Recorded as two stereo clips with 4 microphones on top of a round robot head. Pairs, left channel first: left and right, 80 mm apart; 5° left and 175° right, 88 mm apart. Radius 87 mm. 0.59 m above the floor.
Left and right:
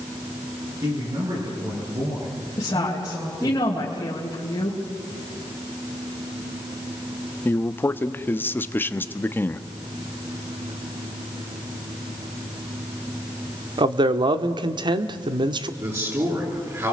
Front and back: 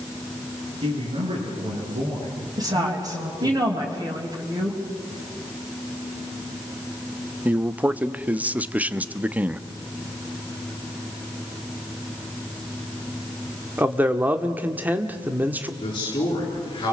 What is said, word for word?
He remembered the boy the boy. Besides, you know my feeling for you. He reported his suspicions to the king. Of their love and content, the minstrel... The story, how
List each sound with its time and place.
0.8 s a man speaking: 140° right, 9.5 m
2.6 s a woman speaking: 145° left, 4.5 m
7.5 s a man speaking: 130° left, 0.9 m
13.8 s a man speaking: 100° right, 1.3 m
15.8 s a man speaking: 40° right, 10 m